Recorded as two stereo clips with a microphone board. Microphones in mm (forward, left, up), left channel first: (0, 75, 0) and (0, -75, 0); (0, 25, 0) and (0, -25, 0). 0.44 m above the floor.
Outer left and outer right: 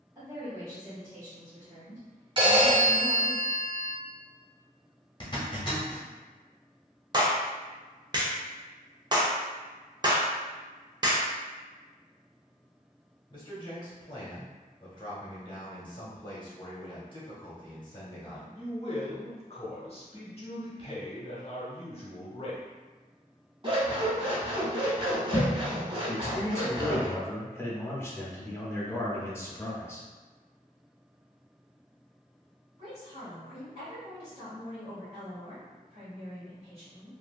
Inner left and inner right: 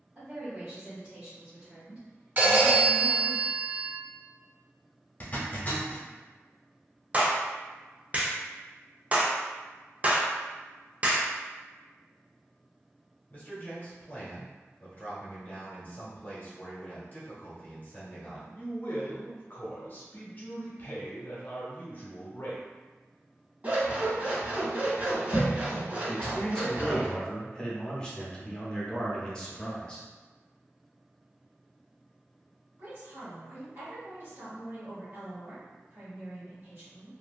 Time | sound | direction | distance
0.1 | a woman speaking | 20° right (ahead or behind) | 1.2 m
2.4 | a phone ringing | 40° right (ahead or behind) | 1.7 m
5.2 | a zipper | 30° left (ahead or behind) | 1.0 m
7.1 | a clap | 30° right (ahead or behind) | 0.6 m
13.3 | a man speaking | 30° left (ahead or behind) | 1.2 m
18.6 | a man speaking | 40° left (ahead or behind) | 1.0 m
23.6 | scissors | 35° right (ahead or behind) | 0.9 m
26.1 | a man speaking | 15° left (ahead or behind) | 0.8 m
32.8 | a woman speaking | 40° right (ahead or behind) | 1.5 m